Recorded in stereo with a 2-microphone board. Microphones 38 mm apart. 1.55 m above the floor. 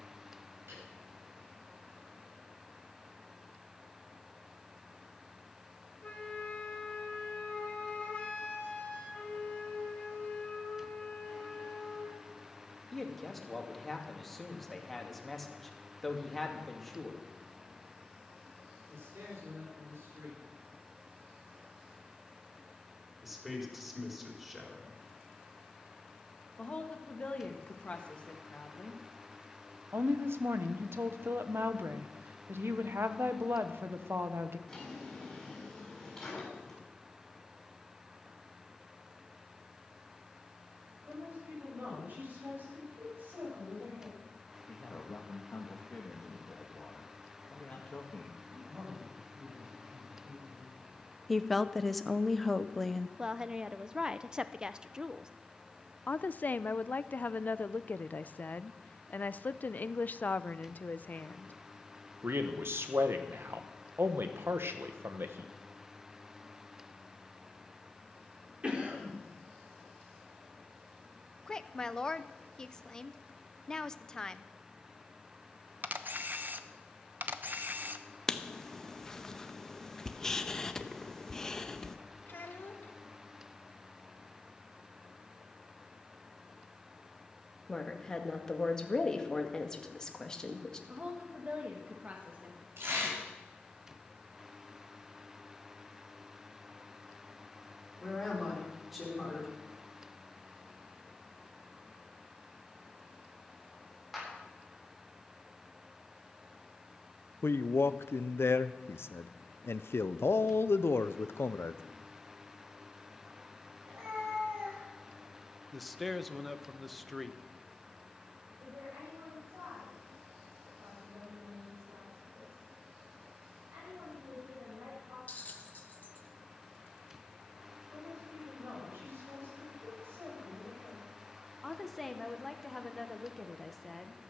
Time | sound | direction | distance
0.7 | a piano | 80° right | 7.5 m
6.0 | a flute | 35° left (ahead or behind) | 5 m
12.9 | a man speaking | 5° left (ahead or behind) | 2.5 m
18.9 | a man speaking | 80° right | 4 m
23.2 | a man speaking | 5° right (ahead or behind) | 4 m
26.6 | a woman speaking | 30° left (ahead or behind) | 2 m
29.9 | a woman speaking | 75° right (ahead or behind) | 1.1 m
34.7 | a drawer | 10° left (ahead or behind) | 7 m
41.1 | a woman speaking | 50° right (ahead or behind) | 9 m
44.7 | a man speaking | 40° left (ahead or behind) | 1.8 m
48.5 | a man speaking | 65° right (ahead or behind) | 8 m
51.3 | a woman speaking | 5° left (ahead or behind) | 0.8 m
53.2 | a woman speaking | 20° right (ahead or behind) | 0.5 m
56.1 | a woman speaking | 45° left (ahead or behind) | 0.5 m
62.2 | a man speaking | 75° right (ahead or behind) | 1.3 m
68.6 | a cough | 25° right (ahead or behind) | 4 m
71.5 | a woman speaking | 15° left (ahead or behind) | 0.7 m
75.8 | a camera shutter | 50° right (ahead or behind) | 0.8 m
78.3 | writing | 15° left (ahead or behind) | 0.8 m
82.3 | a child speaking | 55° left (ahead or behind) | 1.8 m
87.7 | a woman speaking | 20° left (ahead or behind) | 1.8 m
90.9 | a woman speaking | 35° right (ahead or behind) | 2.0 m
92.8 | tearing paper | 85° right | 4.5 m
98.0 | a woman speaking | centre (ahead or behind) | 5.5 m
104.1 | a clap | 5° right (ahead or behind) | 8.5 m
107.4 | a man speaking | 85° left | 0.7 m
113.8 | a cat meowing | 75° right (ahead or behind) | 8 m
115.7 | a man speaking | centre (ahead or behind) | 0.9 m
118.6 | a woman speaking | 65° right (ahead or behind) | 7.5 m
125.3 | a bell | 45° left (ahead or behind) | 1.7 m
127.9 | a woman speaking | 65° right (ahead or behind) | 7 m
131.6 | a woman speaking | centre (ahead or behind) | 1.3 m